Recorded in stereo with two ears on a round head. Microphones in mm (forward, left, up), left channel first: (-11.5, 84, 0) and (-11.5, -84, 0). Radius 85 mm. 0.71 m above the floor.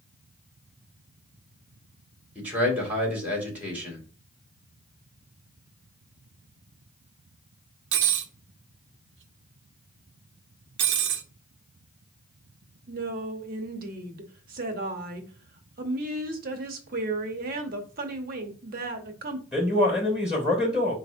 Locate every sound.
2.4 s a man speaking: 10° right (ahead or behind), 2 m
7.9 s cutlery clinking: 70° right (ahead or behind), 0.6 m
12.9 s a woman speaking: 50° right (ahead or behind), 0.8 m
19.5 s a man speaking: 5° right (ahead or behind), 3 m